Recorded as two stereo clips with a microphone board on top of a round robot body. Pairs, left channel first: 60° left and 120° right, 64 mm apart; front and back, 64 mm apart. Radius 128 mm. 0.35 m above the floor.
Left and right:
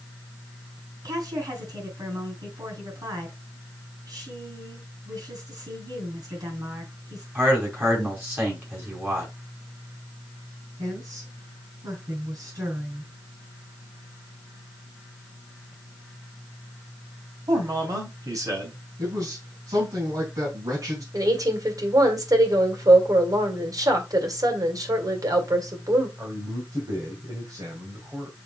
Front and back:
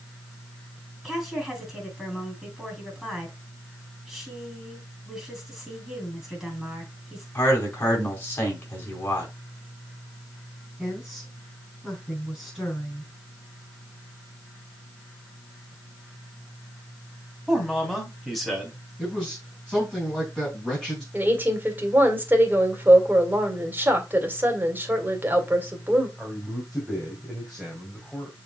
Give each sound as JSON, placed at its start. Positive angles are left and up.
{"t": 1.0, "sound": "a woman speaking", "azimuth_deg": -90, "distance_m": 4.5}
{"t": 7.3, "sound": "a man speaking", "azimuth_deg": -60, "distance_m": 4.0}
{"t": 10.8, "sound": "a woman speaking", "azimuth_deg": -95, "distance_m": 4.5}
{"t": 17.5, "sound": "a man speaking", "azimuth_deg": -90, "distance_m": 3.5}
{"t": 19.0, "sound": "a man speaking", "azimuth_deg": -80, "distance_m": 4.0}
{"t": 21.1, "sound": "a woman speaking", "azimuth_deg": -120, "distance_m": 2.5}
{"t": 26.2, "sound": "a man speaking", "azimuth_deg": -90, "distance_m": 2.5}